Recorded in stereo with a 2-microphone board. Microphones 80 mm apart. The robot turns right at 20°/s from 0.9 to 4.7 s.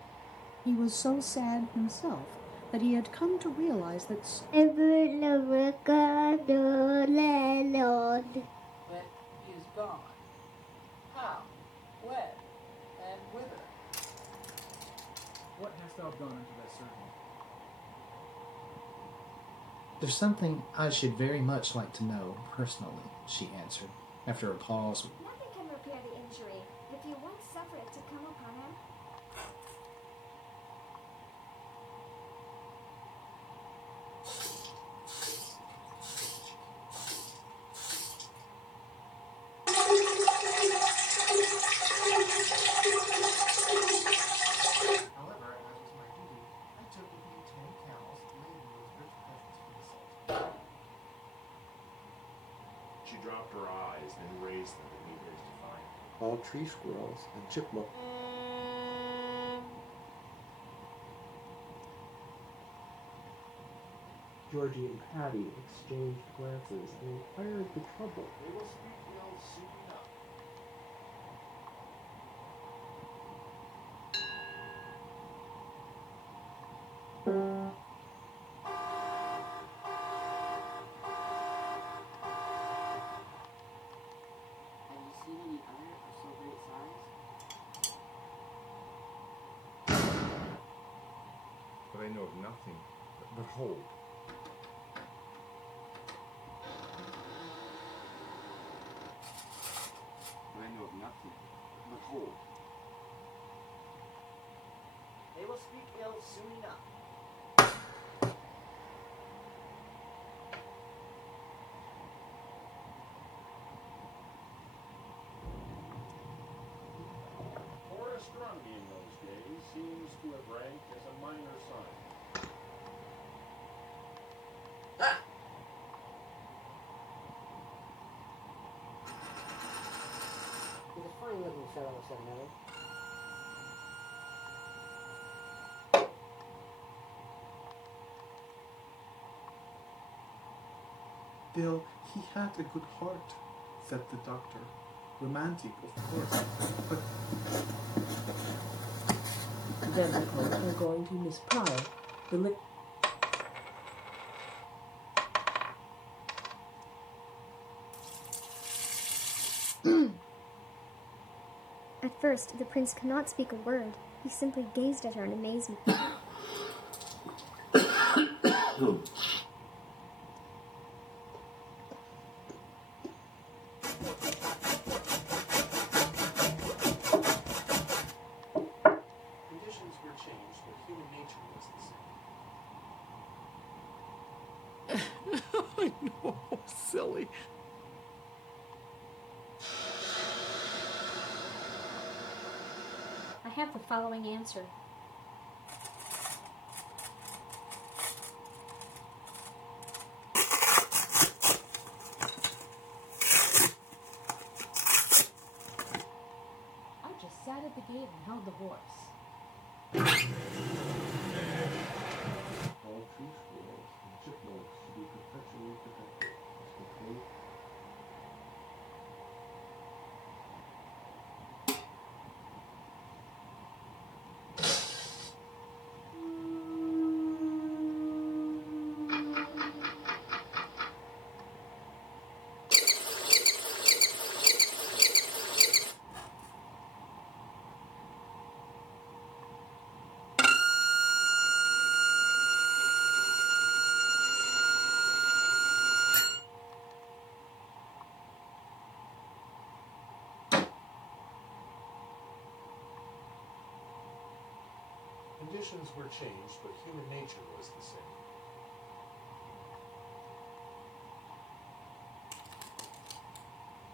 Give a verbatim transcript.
He was so sad himself that he had come to realize that But he is gone. How? When? And whither? What hast thou gone unto thy servant? There's something I should very much like to know, personally, she answered, after a pause. Nothing can repair the injury, if you once suffer it to come upon him. She dropped her eyes, then raised them to meet his defiant. All tree squirrels and chipmunk. Georgie and Patty exchanged glances and inquired the trouble. They will speak well soon enough. I know of nothing but hope. I know of nothing but hope. They will speak ill soon enough. Horace Grundy in those days seems to have ranked as a minor son. He's a fine looking fellow, said another. Bill, he had a good heart, said the doctor. Romantic, of course, but... Vandercoat are going to Miss Pryor, the li- At first, the prince could not speak a word. He simply gazed at her in amazement. Conditions were changed, but human nature was the same. I know, silly. I have the following answer. I just sat at the gate and held the horse. All tree squirrels and chipmunks should be perpetually protected. Conditions were changed, but human nature was the same.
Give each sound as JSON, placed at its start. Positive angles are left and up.
{"t": 0.7, "sound": "a woman speaking", "azimuth_deg": 125, "distance_m": 0.5}
{"t": 4.5, "sound": "singing", "side_deg": -25, "distance_m": 0.7}
{"t": 8.9, "sound": "a woman speaking", "side_deg": 70, "distance_m": 5.5}
{"t": 13.9, "sound": "crushing", "side_deg": 50, "distance_m": 2.5}
{"t": 15.6, "sound": "a man speaking", "side_deg": 60, "distance_m": 1.7}
{"t": 20.0, "sound": "a man speaking", "side_deg": 80, "distance_m": 0.9}
{"t": 25.2, "sound": "a woman speaking", "side_deg": 75, "distance_m": 3.0}
{"t": 29.2, "sound": "a squeak", "side_deg": 25, "distance_m": 1.7}
{"t": 34.2, "sound": "a running tap", "side_deg": 85, "distance_m": 5.0}
{"t": 39.7, "sound": "dripping", "side_deg": 35, "distance_m": 1.7}
{"t": 45.1, "sound": "a man speaking", "side_deg": 90, "distance_m": 8.0}
{"t": 50.3, "sound": "knocking", "side_deg": 60, "distance_m": 1.8}
{"t": 53.0, "sound": "a man speaking", "side_deg": 85, "distance_m": 7.0}
{"t": 56.2, "sound": "a man speaking", "side_deg": 45, "distance_m": 1.6}
{"t": 57.9, "sound": "a violin", "side_deg": 85, "distance_m": 3.0}
{"t": 64.5, "sound": "a woman speaking", "side_deg": 45, "distance_m": 1.4}
{"t": 68.4, "sound": "a man speaking", "side_deg": 80, "distance_m": 3.5}
{"t": 74.1, "sound": "a bell", "side_deg": 85, "distance_m": 1.8}
{"t": 77.3, "sound": "a piano", "side_deg": 15, "distance_m": 2.0}
{"t": 78.6, "sound": "a buzzer", "side_deg": 60, "distance_m": 3.0}
{"t": 84.9, "sound": "a man speaking", "side_deg": 85, "distance_m": 8.0}
{"t": 87.4, "sound": "dishes clattering", "side_deg": -10, "distance_m": 1.1}
{"t": 89.9, "sound": "an explosion", "side_deg": 50, "distance_m": 3.5}
{"t": 91.9, "sound": "a man speaking", "side_deg": 35, "distance_m": 1.1}
{"t": 94.3, "sound": "a squeak", "side_deg": 55, "distance_m": 2.5}
{"t": 99.2, "sound": "cutlery clinking", "side_deg": 80, "distance_m": 6.0}
{"t": 100.5, "sound": "a man speaking", "side_deg": 85, "distance_m": 8.0}
{"t": 105.3, "sound": "a man speaking", "side_deg": 65, "distance_m": 4.0}
{"t": 107.6, "sound": "a door slam", "side_deg": 55, "distance_m": 0.8}
{"t": 110.5, "sound": "a cupboard door", "side_deg": 45, "distance_m": 4.5}
{"t": 115.4, "sound": "a splash", "side_deg": 45, "distance_m": 1.9}
{"t": 117.9, "sound": "a man speaking", "side_deg": 80, "distance_m": 6.5}
{"t": 122.3, "sound": "snoring", "side_deg": 35, "distance_m": 2.5}
{"t": 125.0, "sound": "a shout", "side_deg": 45, "distance_m": 3.0}
{"t": 129.1, "sound": "a dropped coin", "side_deg": 50, "distance_m": 3.5}
{"t": 130.9, "sound": "a man speaking", "side_deg": 55, "distance_m": 3.5}
{"t": 132.7, "sound": "a violin", "side_deg": 45, "distance_m": 4.5}
{"t": 135.9, "sound": "hammering", "side_deg": 65, "distance_m": 4.0}
{"t": 141.5, "sound": "a man speaking", "side_deg": 85, "distance_m": 2.5}
{"t": 146.0, "sound": "writing", "side_deg": 55, "distance_m": 0.9}
{"t": 149.9, "sound": "a woman speaking", "side_deg": 55, "distance_m": 1.3}
{"t": 151.5, "sound": "a dropped coin", "side_deg": 10, "distance_m": 1.0}
{"t": 157.9, "sound": "a running tap", "side_deg": 10, "distance_m": 1.0}
{"t": 159.8, "sound": "throat clearing", "side_deg": 55, "distance_m": 0.7}
{"t": 162.0, "sound": "a woman speaking", "side_deg": 30, "distance_m": 0.6}
{"t": 165.9, "sound": "a cough", "side_deg": 75, "distance_m": 0.8}
{"t": 171.3, "sound": "footsteps", "side_deg": 50, "distance_m": 3.5}
{"t": 173.8, "sound": "sawing", "side_deg": 35, "distance_m": 1.1}
{"t": 177.1, "sound": "knocking", "side_deg": 90, "distance_m": 8.0}
{"t": 179.5, "sound": "a man speaking", "side_deg": 80, "distance_m": 7.0}
{"t": 184.9, "sound": "a giggle", "side_deg": 5, "distance_m": 0.5}
{"t": 189.6, "sound": "a hiss", "side_deg": 60, "distance_m": 6.5}
{"t": 193.4, "sound": "a woman speaking", "side_deg": 55, "distance_m": 1.9}
{"t": 195.7, "sound": "cutlery clinking", "side_deg": 25, "distance_m": 1.0}
{"t": 200.3, "sound": "tearing paper", "side_deg": 30, "distance_m": 0.5}
{"t": 207.0, "sound": "a woman speaking", "side_deg": 65, "distance_m": 1.5}
{"t": 209.9, "sound": "a sliding door", "side_deg": -5, "distance_m": 0.6}
{"t": 212.8, "sound": "a man speaking", "side_deg": 55, "distance_m": 3.0}
{"t": 216.2, "sound": "tapping", "side_deg": 55, "distance_m": 0.9}
{"t": 221.7, "sound": "dishes clattering", "side_deg": 70, "distance_m": 2.0}
{"t": 224.6, "sound": "breaking glass", "side_deg": 60, "distance_m": 3.5}
{"t": 226.1, "sound": "a clunk", "side_deg": 50, "distance_m": 0.7}
{"t": 229.1, "sound": "ticking", "side_deg": 55, "distance_m": 4.0}
{"t": 232.7, "sound": "an alarm", "side_deg": 85, "distance_m": 0.9}
{"t": 236.0, "sound": "a squeak", "side_deg": 35, "distance_m": 2.5}
{"t": 240.4, "sound": "a violin", "side_deg": -5, "distance_m": 0.6}
{"t": 246.1, "sound": "a bell", "side_deg": 65, "distance_m": 4.0}
{"t": 250.5, "sound": "a door slam", "side_deg": 65, "distance_m": 1.8}
{"t": 255.4, "sound": "a man speaking", "side_deg": 65, "distance_m": 5.5}
{"t": 262.3, "sound": "a crack", "side_deg": 65, "distance_m": 1.9}